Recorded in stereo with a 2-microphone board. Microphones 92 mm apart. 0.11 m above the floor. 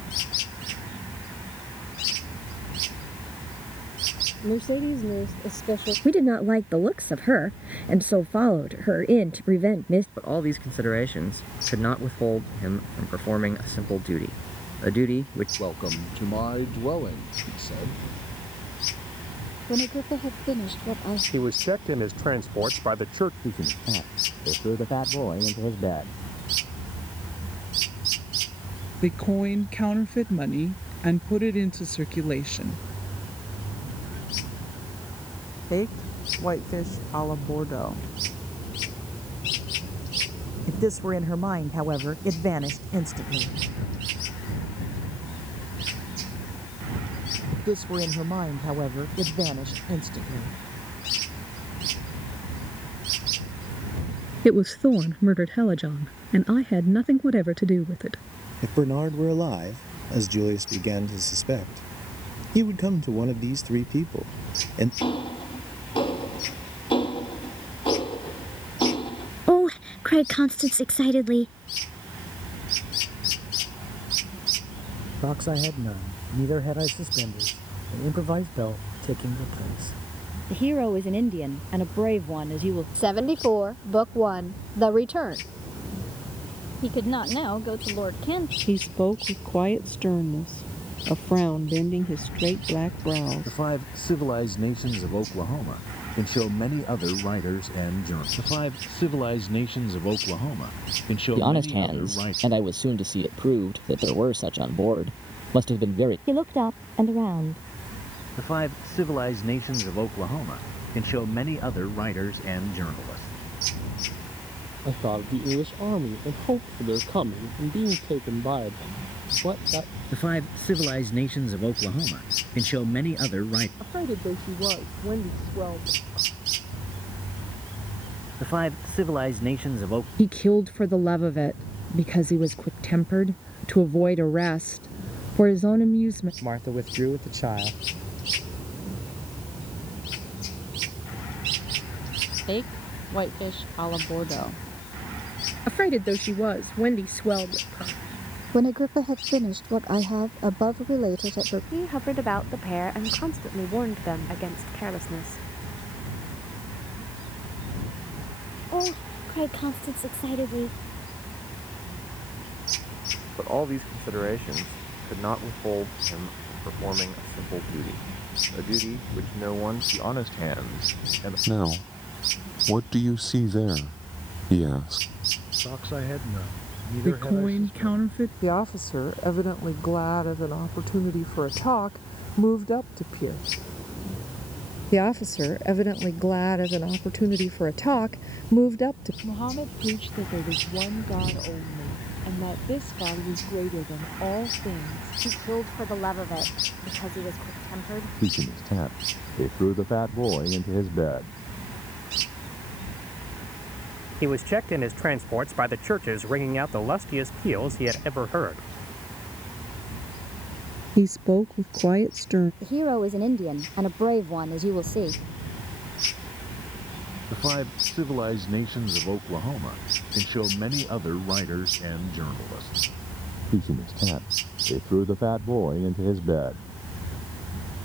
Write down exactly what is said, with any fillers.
Mercedes nursed a special... We did not like the looks of her, and so followed her in to prevent Miss... But all these considerations could not withhold him from performing a simple duty. A duty which... Welcome to my dwelling, he said. When Agrippa had finished what I... He was checked in his transports by the church. He can act. They threw the fat boy into his bed. They coined counterfeit money and put it into circulation. Baked whitefish a la Bordeaux. If this were in her mind, however, it vanished instantly. If this were in her mind, however, it vanished instantly. It was Thorn murdered Helijon, and I had nothing whatever to do with it. If Bernard were alive, as Julius began to suspect, he would come to one of these three people, and... Oh, cried Constance excitedly. Socks I had none, neither had I suspenders, an improvised belt taking their place. The hero is an Indian, and a brave one, as you will... seventy-four, Book one, The Return. He could not now go to Lord Kent. He spoke with quiet sternness, a frown bending his straight black brows. The five civilized nations of Oklahoma can show many other writers and journalists. The five civilized nations of Oklahoma can show the honest many hands, other writers. And I was soon to see it proved that there were such on board, must have been very... He looked up and around. The five civilized nations of Oklahoma can show many other writers and journalists. I thought of the English army and hoped for their coming and being taken by them. But that... The five civilized nations of Oklahoma can show many other writers. Afraid though she was, Wendy swelled. The five civilized nations of Oklahoma... He killed for the love of it, because he was quick-tempered, to avoid arrest, for his own amusement. Martha withdrew with the child. Baked whitefish a la Bordeaux. Afraid though she was, Wendy swelled with pride. When Agrippa had finished what I have above related at her... He hovered about the pair and constantly warned them against carelessness. Oh, cried Constance excitedly. But all these considerations could not withhold him from performing a simple duty. A duty which no one the honest hands... And now, what do you see there? He asked. Socks I had none. Neither the coin counterfeit. The officer, evidently glad of an opportunity for a talk, moved up to Pierce. The officer, evidently glad of an opportunity for a talk, moved up to... Muhammad preached that there was one God only, and that this God was greater than all things. He killed for the love of it, because he was quick-tempered. Teaching his tent, they threw the fat boy into his bed. He was checked in his transports by the churches, ringing out the lustiest peals he had ever heard. He spoke with quiet stern. The hero is an Indian, and a brave one, as you will see. The five civilized nations of Oklahoma can show many other writers and journalists. Teaching his tent, they threw the fat boy into his bed.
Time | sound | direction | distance
4.4 | a woman speaking | 55° left (ahead or behind) | ?
6.0 | a woman speaking | 15° right (ahead or behind) | ?
10.2 | a man speaking | 20° left (ahead or behind) | ?
15.6 | a man speaking | 70° left (ahead or behind) | ?
19.7 | a woman speaking | 60° left (ahead or behind) | ?
21.3 | a man speaking | 60° right (ahead or behind) | ?
23.4 | a man speaking | 65° left (ahead or behind) | ?
29.0 | a woman speaking | 10° left (ahead or behind) | ?
35.7 | a woman speaking | 40° left (ahead or behind) | ?
40.7 | a man speaking | 35° right (ahead or behind) | ?
47.5 | a man speaking | 70° right (ahead or behind) | ?
54.5 | a woman speaking | centre (ahead or behind) | ?
58.6 | a man speaking | 35° right (ahead or behind) | ?
65.0 | ticking | 65° left (ahead or behind) | ?
69.5 | a woman speaking | 10° left (ahead or behind) | ?
75.2 | a man speaking | 60° right (ahead or behind) | ?
80.5 | a woman speaking | 15° right (ahead or behind) | ?
83.0 | a woman speaking | 10° right (ahead or behind) | ?
86.8 | a woman speaking | 60° left (ahead or behind) | ?
88.7 | a woman speaking | 15° left (ahead or behind) | ?
93.5 | a man speaking | 65° left (ahead or behind) | ?
98.4 | a man speaking | 85° left | ?
101.3 | a man speaking | 50° right (ahead or behind) | ?
106.3 | a woman speaking | 25° right (ahead or behind) | ?
108.4 | a man speaking | 30° left (ahead or behind) | ?
114.8 | a man speaking | 70° right (ahead or behind) | ?
120.1 | a man speaking | 15° left (ahead or behind) | ?
123.8 | a woman speaking | 50° right (ahead or behind) | ?
128.4 | a man speaking | 15° right (ahead or behind) | ?
130.2 | a woman speaking | 15° left (ahead or behind) | ?
136.4 | a man speaking | 45° right (ahead or behind) | ?
142.5 | a woman speaking | 60° left (ahead or behind) | ?
145.7 | a woman speaking | 15° left (ahead or behind) | ?
148.5 | a woman speaking | 65° right (ahead or behind) | ?
151.7 | a woman speaking | 10° left (ahead or behind) | ?
158.7 | a woman speaking | 75° left (ahead or behind) | ?
163.4 | a man speaking | 20° right (ahead or behind) | ?
169.9 | a man speaking | 45° left (ahead or behind) | ?
171.5 | a man speaking | centre (ahead or behind) | ?
175.6 | a man speaking | 15° right (ahead or behind) | ?
177.1 | a woman speaking | 20° right (ahead or behind) | ?
178.4 | a woman speaking | 70° left (ahead or behind) | ?
184.9 | a woman speaking | 40° left (ahead or behind) | ?
189.2 | a woman speaking | 80° left | ?
195.2 | a woman speaking | 35° left (ahead or behind) | ?
198.2 | a man speaking | 50° left (ahead or behind) | ?
204.2 | a man speaking | 30° right (ahead or behind) | ?
211.0 | a woman speaking | 40° right (ahead or behind) | ?
212.6 | a woman speaking | 75° right (ahead or behind) | ?
217.3 | a man speaking | 50° right (ahead or behind) | ?
223.5 | a man speaking | 40° right (ahead or behind) | ?